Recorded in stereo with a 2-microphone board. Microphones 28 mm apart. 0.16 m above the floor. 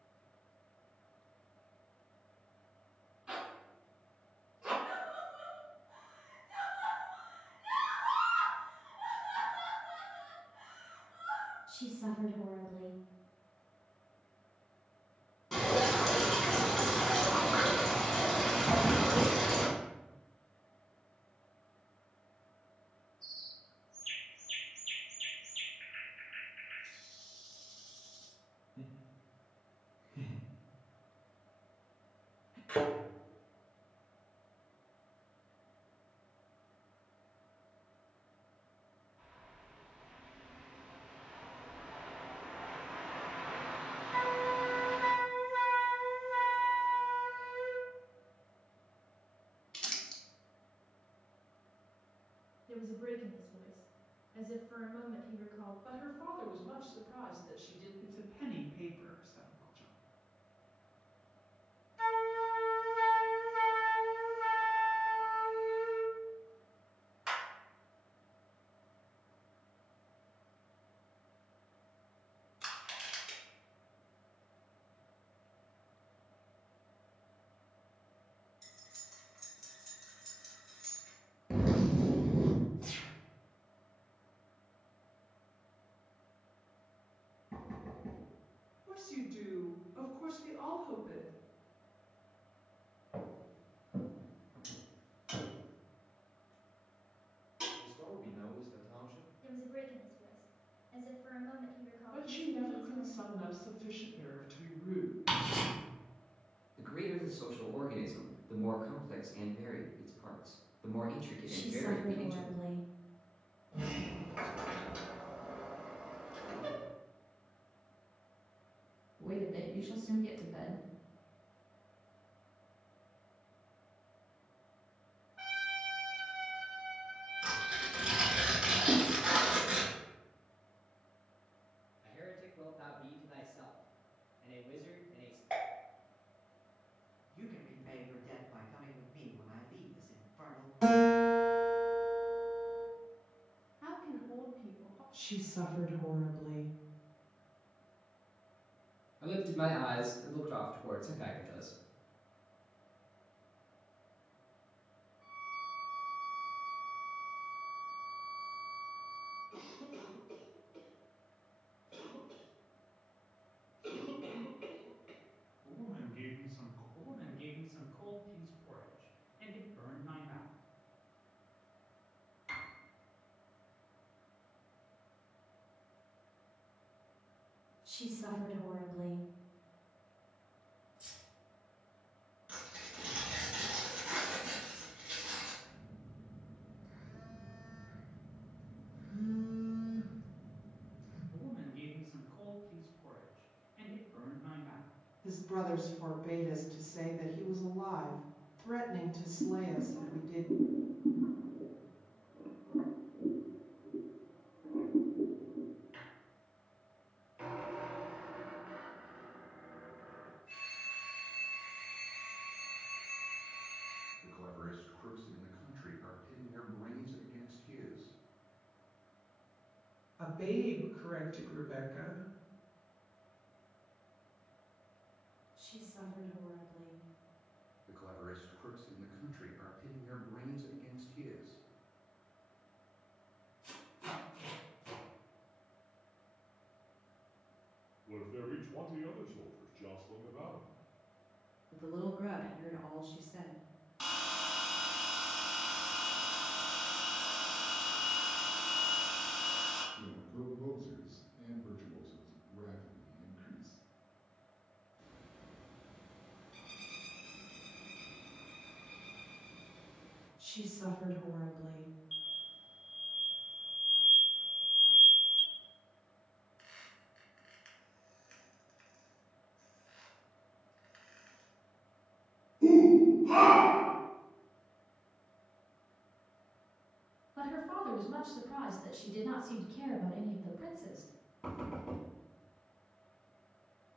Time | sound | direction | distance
3.3 | a zipper | 30° right (ahead or behind) | 1.1 m
4.8 | a scream | 20° right (ahead or behind) | 1.4 m
11.7 | a woman speaking | 30° left (ahead or behind) | 1.4 m
15.5 | dripping | centre (ahead or behind) | 0.9 m
18.7 | knocking | 25° left (ahead or behind) | 1.1 m
23.2 | a bird | 10° left (ahead or behind) | 0.8 m
28.8 | laughter | 10° left (ahead or behind) | 1.6 m
32.7 | a thud | 65° left (ahead or behind) | 0.5 m
39.2 | a bird | 45° right (ahead or behind) | 1.3 m
44.1 | a flute | 10° left (ahead or behind) | 0.9 m
49.7 | crumpling | 20° left (ahead or behind) | 0.7 m
52.7 | a woman speaking | 25° right (ahead or behind) | 1.6 m
55.8 | a woman speaking | 20° right (ahead or behind) | 1.6 m
58.0 | a woman speaking | 20° right (ahead or behind) | 1.5 m
62.0 | a flute | 20° left (ahead or behind) | 0.6 m
67.3 | a clap | 30° right (ahead or behind) | 1.8 m
72.6 | crushing | 15° right (ahead or behind) | 1.5 m
78.6 | cutlery clinking | 5° right (ahead or behind) | 1.0 m
81.5 | a zipper | 5° right (ahead or behind) | 0.8 m
82.8 | a gunshot | 30° left (ahead or behind) | 0.9 m
87.5 | knocking | 5° right (ahead or behind) | 1.8 m
88.9 | a woman speaking | 35° right (ahead or behind) | 2.0 m
93.1 | footsteps | 25° right (ahead or behind) | 1.2 m
94.6 | a crack | 35° right (ahead or behind) | 1.8 m
97.8 | a man speaking | 20° right (ahead or behind) | 2.0 m
99.4 | a woman speaking | 30° left (ahead or behind) | 1.4 m
102.1 | a woman speaking | 5° left (ahead or behind) | 1.1 m
105.3 | ticking | 15° right (ahead or behind) | 1.2 m
106.8 | a man speaking | 10° left (ahead or behind) | 1.0 m
111.5 | a woman speaking | 20° right (ahead or behind) | 1.4 m
113.7 | a sliding door | 45° right (ahead or behind) | 1.1 m
119.2 | a woman speaking | centre (ahead or behind) | 1.2 m
125.4 | a trumpet | 5° right (ahead or behind) | 2.0 m
127.4 | tearing paper | 40° right (ahead or behind) | 0.8 m
128.9 | a thud | 35° left (ahead or behind) | 0.7 m
132.0 | a man speaking | 20° right (ahead or behind) | 1.9 m
135.5 | a pop | 50° right (ahead or behind) | 1.8 m
137.3 | a man speaking | 10° left (ahead or behind) | 1.0 m
140.8 | a guitar | 5° right (ahead or behind) | 1.2 m
143.8 | a woman speaking | 20° right (ahead or behind) | 1.2 m
145.1 | a woman speaking | 15° left (ahead or behind) | 1.3 m
149.2 | a man speaking | 25° left (ahead or behind) | 1.3 m
155.2 | a violin | 10° right (ahead or behind) | 1.8 m
159.5 | a cough | 20° right (ahead or behind) | 1.4 m
165.6 | a man speaking | 20° right (ahead or behind) | 1.2 m
166.9 | a man speaking | 10° right (ahead or behind) | 1.6 m
172.5 | a piano | 10° right (ahead or behind) | 0.9 m
177.8 | a woman speaking | 20° right (ahead or behind) | 1.3 m
181.0 | keys jangling | 40° right (ahead or behind) | 1.4 m
182.5 | tearing paper | 55° right (ahead or behind) | 1.5 m
185.6 | a phone buzzing | 35° right (ahead or behind) | 1.1 m
191.3 | a man speaking | 15° right (ahead or behind) | 1.6 m
195.2 | a woman speaking | 5° left (ahead or behind) | 1.0 m
199.4 | boiling | 15° right (ahead or behind) | 0.7 m
205.9 | a squeak | 55° right (ahead or behind) | 0.7 m
210.5 | a phone ringing | 20° right (ahead or behind) | 1.6 m
214.2 | a man speaking | 40° right (ahead or behind) | 1.4 m
220.2 | a woman speaking | 10° right (ahead or behind) | 1.0 m
225.6 | a woman speaking | 20° right (ahead or behind) | 1.5 m
227.9 | a man speaking | 20° right (ahead or behind) | 1.2 m
233.6 | tape being pulled | 25° left (ahead or behind) | 1.6 m
238.1 | a man speaking | centre (ahead or behind) | 1.2 m
241.7 | a woman speaking | 10° right (ahead or behind) | 1.2 m
244.0 | a bell | centre (ahead or behind) | 0.5 m
250.0 | a man speaking | 5° left (ahead or behind) | 1.1 m
255.0 | a bird | 25° left (ahead or behind) | 1.8 m
260.4 | a woman speaking | 10° right (ahead or behind) | 1.8 m
262.1 | an explosion | 10° right (ahead or behind) | 0.5 m
266.6 | a squeak | 35° left (ahead or behind) | 0.8 m
272.6 | a shout | 10° right (ahead or behind) | 1.6 m
277.4 | a woman speaking | 20° right (ahead or behind) | 1.3 m
281.4 | knocking | 20° left (ahead or behind) | 0.7 m